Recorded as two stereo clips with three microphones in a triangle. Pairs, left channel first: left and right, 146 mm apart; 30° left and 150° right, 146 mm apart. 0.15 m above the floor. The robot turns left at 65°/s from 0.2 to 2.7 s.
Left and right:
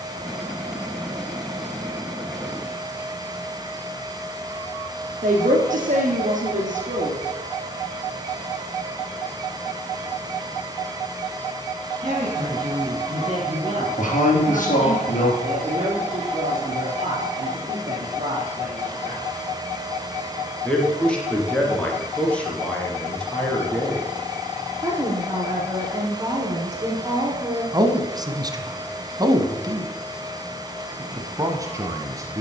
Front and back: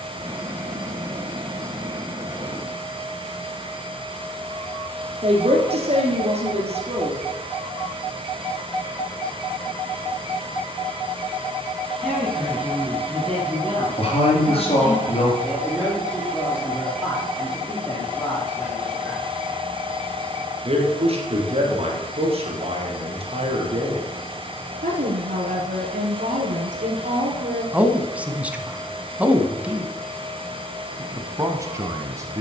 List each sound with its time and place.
5.2 s a woman speaking: 105° right, 3 m
12.0 s a woman speaking: 55° right, 4.5 m
14.0 s a man speaking: 75° left, 4 m
15.4 s a man speaking: 50° right, 4 m
20.6 s a man speaking: 170° left, 3 m
24.8 s a woman speaking: 155° right, 4 m
27.7 s a man speaking: 80° right, 1.2 m
31.0 s a man speaking: 115° right, 1.1 m